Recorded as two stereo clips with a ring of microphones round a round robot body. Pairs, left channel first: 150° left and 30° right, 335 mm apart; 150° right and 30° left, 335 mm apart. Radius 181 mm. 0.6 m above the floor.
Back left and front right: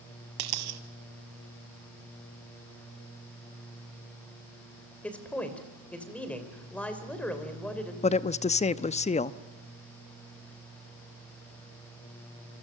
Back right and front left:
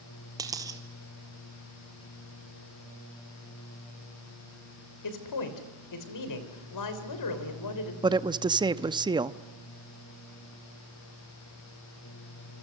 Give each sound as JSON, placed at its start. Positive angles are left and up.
{"t": 0.4, "sound": "a dropped coin", "azimuth_deg": -50, "distance_m": 1.7}
{"t": 5.0, "sound": "a man speaking", "azimuth_deg": -125, "distance_m": 3.5}
{"t": 8.0, "sound": "a woman speaking", "azimuth_deg": 95, "distance_m": 0.8}